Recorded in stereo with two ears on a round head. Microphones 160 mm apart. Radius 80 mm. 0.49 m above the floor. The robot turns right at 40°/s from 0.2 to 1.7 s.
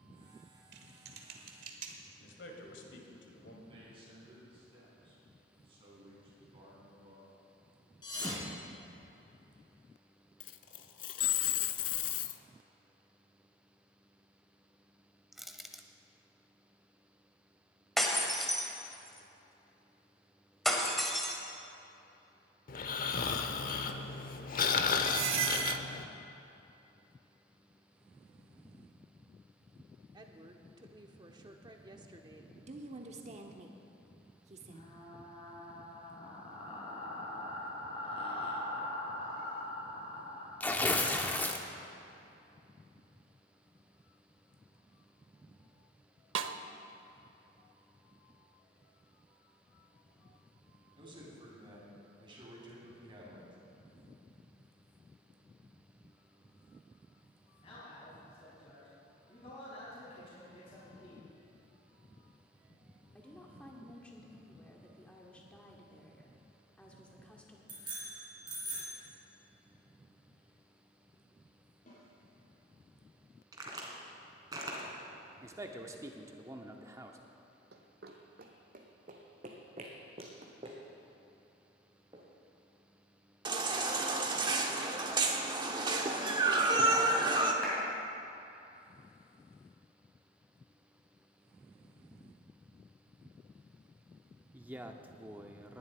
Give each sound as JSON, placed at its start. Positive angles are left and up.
{"t": 0.7, "sound": "typing on a keyboard", "side_deg": -65, "distance_m": 1.3}
{"t": 2.2, "sound": "a man speaking", "side_deg": 70, "distance_m": 2.0}
{"t": 3.7, "sound": "a man speaking", "side_deg": -30, "distance_m": 5.0}
{"t": 8.0, "sound": "a thud", "side_deg": 25, "distance_m": 2.0}
{"t": 10.4, "sound": "a dropped coin", "side_deg": 45, "distance_m": 0.5}
{"t": 15.3, "sound": "crushing", "side_deg": 0, "distance_m": 0.8}
{"t": 18.0, "sound": "breaking glass", "side_deg": 0, "distance_m": 1.6}
{"t": 22.7, "sound": "snoring", "side_deg": 50, "distance_m": 0.8}
{"t": 25.1, "sound": "a squeak", "side_deg": -80, "distance_m": 0.7}
{"t": 30.1, "sound": "a woman speaking", "side_deg": -25, "distance_m": 1.0}
{"t": 32.6, "sound": "a woman speaking", "side_deg": -40, "distance_m": 0.9}
{"t": 34.7, "sound": "frying", "side_deg": 30, "distance_m": 3.0}
{"t": 40.6, "sound": "tearing paper", "side_deg": 10, "distance_m": 0.9}
{"t": 46.4, "sound": "a snare drum", "side_deg": -80, "distance_m": 0.7}
{"t": 51.0, "sound": "a man speaking", "side_deg": -30, "distance_m": 3.0}
{"t": 57.6, "sound": "a man speaking", "side_deg": 30, "distance_m": 4.0}
{"t": 63.1, "sound": "a woman speaking", "side_deg": 5, "distance_m": 1.3}
{"t": 67.7, "sound": "a bicycle bell", "side_deg": -25, "distance_m": 4.5}
{"t": 71.9, "sound": "a snare drum", "side_deg": 45, "distance_m": 5.5}
{"t": 73.5, "sound": "a crack", "side_deg": -20, "distance_m": 2.5}
{"t": 75.4, "sound": "a man speaking", "side_deg": -15, "distance_m": 0.8}
{"t": 77.7, "sound": "running footsteps", "side_deg": -65, "distance_m": 1.3}
{"t": 83.5, "sound": "a baby crying", "side_deg": -25, "distance_m": 1.0}
{"t": 87.6, "sound": "a clap", "side_deg": 0, "distance_m": 4.5}
{"t": 94.5, "sound": "a man speaking", "side_deg": -10, "distance_m": 0.7}